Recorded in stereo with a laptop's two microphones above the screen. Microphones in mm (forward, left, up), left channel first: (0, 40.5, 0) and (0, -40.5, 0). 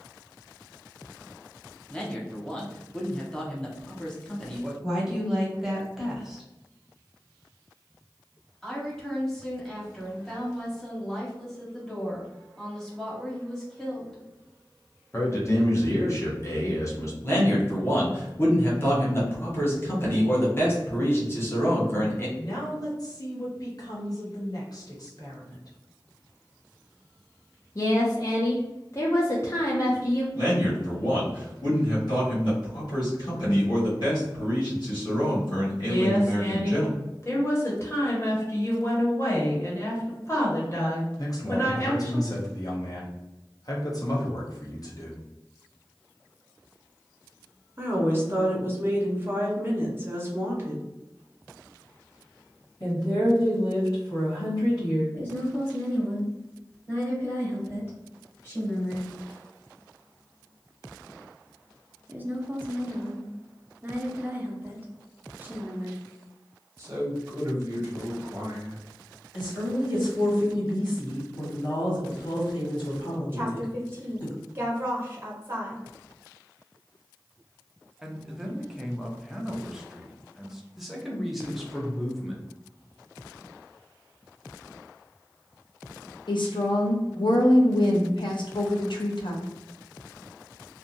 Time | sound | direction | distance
1.9 | a man speaking | 10° left (ahead or behind) | 0.6 m
4.8 | a woman speaking | 5° right (ahead or behind) | 1.3 m
8.6 | a woman speaking | 5° left (ahead or behind) | 1.4 m
15.1 | a man speaking | 35° left (ahead or behind) | 0.9 m
17.2 | a man speaking | 30° left (ahead or behind) | 0.8 m
22.4 | a woman speaking | 50° left (ahead or behind) | 1.3 m
27.8 | a woman speaking | 35° left (ahead or behind) | 0.6 m
30.3 | a man speaking | 60° left (ahead or behind) | 1.7 m
35.9 | a woman speaking | 35° left (ahead or behind) | 1.3 m
41.2 | a man speaking | 50° left (ahead or behind) | 0.9 m
47.8 | a woman speaking | 25° right (ahead or behind) | 0.9 m
52.8 | a woman speaking | 55° left (ahead or behind) | 1.5 m
55.1 | a woman speaking | 30° left (ahead or behind) | 1.2 m
62.1 | a woman speaking | 20° right (ahead or behind) | 0.8 m
66.8 | a man speaking | 35° right (ahead or behind) | 1.2 m
69.3 | a woman speaking | 65° left (ahead or behind) | 1.5 m
73.3 | a woman speaking | 30° right (ahead or behind) | 1.1 m
78.0 | a man speaking | 5° right (ahead or behind) | 0.6 m
80.8 | a man speaking | 5° right (ahead or behind) | 0.6 m
86.3 | a woman speaking | 70° left (ahead or behind) | 0.6 m